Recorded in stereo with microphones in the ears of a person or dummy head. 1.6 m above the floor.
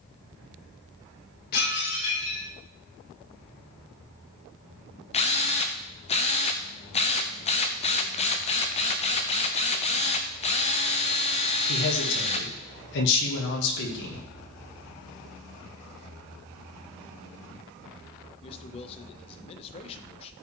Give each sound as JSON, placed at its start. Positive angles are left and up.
{"t": 1.5, "sound": "dishes clattering", "side_deg": 50, "distance_m": 4.5}
{"t": 5.1, "sound": "a drill", "side_deg": 30, "distance_m": 0.8}
{"t": 11.7, "sound": "a man speaking", "side_deg": 60, "distance_m": 2.5}
{"t": 18.4, "sound": "a man speaking", "side_deg": 30, "distance_m": 1.0}